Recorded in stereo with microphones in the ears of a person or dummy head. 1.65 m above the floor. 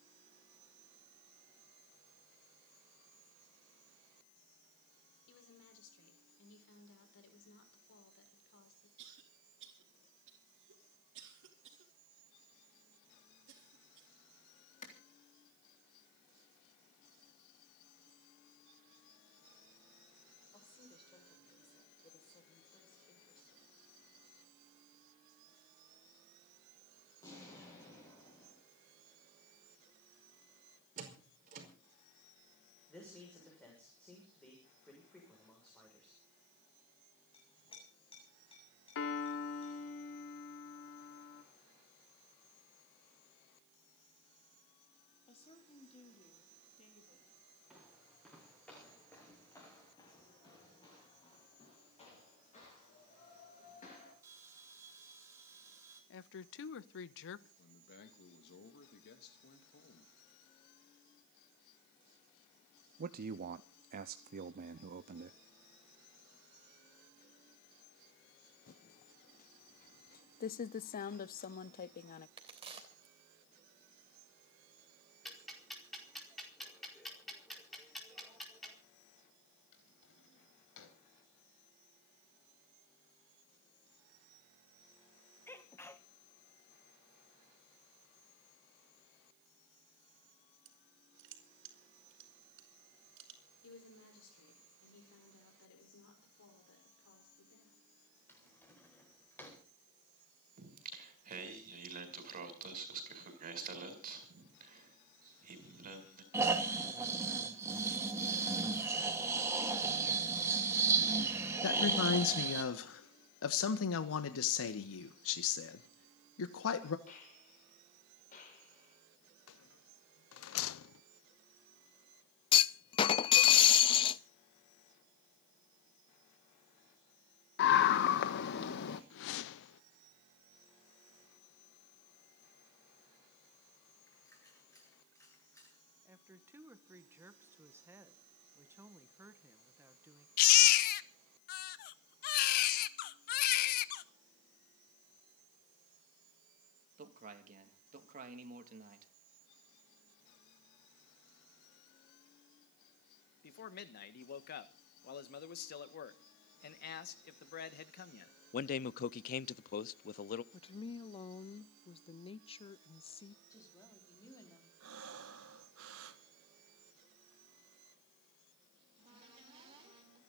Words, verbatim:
He was a magistrate, and he found out that it was not the fall that had caused the... I'll see this gentleman, he said, with a sudden burst of interest. This means of defense seems to be pretty frequent among spiders. A certain duty, David. After two or three jerks. When the banquet was over, the guests went home. What do you want? Asked the old man who opened it. This is the sound of someone typing on a... He was a magistrate, and he found out that it was not the fall that had caused the death. Hej, jag gillar inte att prata så jag ska sjunga istället. Himlen. That reminds me of, of something I wanted to say to you, she said. You're quite right. After two or three jerks to his head, which only hurt him without doing... Don't cry again. Don't cry anymore tonight. Before midnight, he woke up, while his mother was still at work, and asked if the bread had come yet. One day, Mukoki came to the post with a little... But to me alone was the nature and seat... As well, you knew enough.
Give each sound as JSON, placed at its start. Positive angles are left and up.
{"t": 5.3, "sound": "a woman speaking", "side_deg": 75, "distance_m": 6.0}
{"t": 9.0, "sound": "a cough", "side_deg": -70, "distance_m": 3.5}
{"t": 14.8, "sound": "a clap", "side_deg": 40, "distance_m": 3.5}
{"t": 20.5, "sound": "a woman speaking", "side_deg": 20, "distance_m": 5.5}
{"t": 27.2, "sound": "an explosion", "side_deg": 20, "distance_m": 9.0}
{"t": 31.0, "sound": "a door slam", "side_deg": -45, "distance_m": 5.0}
{"t": 32.9, "sound": "a man speaking", "side_deg": 5, "distance_m": 6.5}
{"t": 37.3, "sound": "a clink", "side_deg": 25, "distance_m": 7.0}
{"t": 39.0, "sound": "a piano", "side_deg": 70, "distance_m": 2.5}
{"t": 45.3, "sound": "a woman speaking", "side_deg": 35, "distance_m": 3.5}
{"t": 47.7, "sound": "footsteps", "side_deg": -5, "distance_m": 7.0}
{"t": 54.2, "sound": "a bell", "side_deg": -15, "distance_m": 4.0}
{"t": 56.1, "sound": "a woman speaking", "side_deg": 60, "distance_m": 1.0}
{"t": 57.6, "sound": "a man speaking", "side_deg": 50, "distance_m": 3.0}
{"t": 63.0, "sound": "a man speaking", "side_deg": -50, "distance_m": 0.7}
{"t": 68.7, "sound": "typing on a keyboard", "side_deg": 40, "distance_m": 0.5}
{"t": 72.4, "sound": "a crack", "side_deg": -35, "distance_m": 3.0}
{"t": 75.2, "sound": "ticking", "side_deg": 0, "distance_m": 4.5}
{"t": 79.7, "sound": "a drawer", "side_deg": 70, "distance_m": 3.5}
{"t": 85.5, "sound": "a sneeze", "side_deg": 10, "distance_m": 1.5}
{"t": 90.7, "sound": "crushing", "side_deg": -60, "distance_m": 5.0}
{"t": 93.6, "sound": "a woman speaking", "side_deg": 75, "distance_m": 4.5}
{"t": 98.3, "sound": "a drawer", "side_deg": 10, "distance_m": 4.5}
{"t": 100.6, "sound": "singing", "side_deg": -50, "distance_m": 4.5}
{"t": 106.3, "sound": "snoring", "side_deg": -15, "distance_m": 2.0}
{"t": 111.6, "sound": "a man speaking", "side_deg": 75, "distance_m": 1.3}
{"t": 117.1, "sound": "a gunshot", "side_deg": 45, "distance_m": 4.5}
{"t": 119.5, "sound": "a rattle", "side_deg": 80, "distance_m": 0.7}
{"t": 122.5, "sound": "a clunk", "side_deg": 30, "distance_m": 0.5}
{"t": 127.6, "sound": "a scream", "side_deg": 65, "distance_m": 1.2}
{"t": 129.1, "sound": "a whoosh", "side_deg": 65, "distance_m": 0.6}
{"t": 134.1, "sound": "a dropped coin", "side_deg": 10, "distance_m": 9.5}
{"t": 136.1, "sound": "a woman speaking", "side_deg": -15, "distance_m": 1.1}
{"t": 140.4, "sound": "a baby crying", "side_deg": 50, "distance_m": 0.8}
{"t": 147.0, "sound": "a man speaking", "side_deg": -45, "distance_m": 2.5}
{"t": 153.4, "sound": "a man speaking", "side_deg": 50, "distance_m": 1.4}
{"t": 158.5, "sound": "a man speaking", "side_deg": 50, "distance_m": 0.6}
{"t": 160.5, "sound": "a woman speaking", "side_deg": 25, "distance_m": 0.5}
{"t": 163.5, "sound": "a woman speaking", "side_deg": 15, "distance_m": 4.5}
{"t": 164.8, "sound": "breathing", "side_deg": -85, "distance_m": 1.9}
{"t": 168.8, "sound": "a cupboard door", "side_deg": -30, "distance_m": 5.0}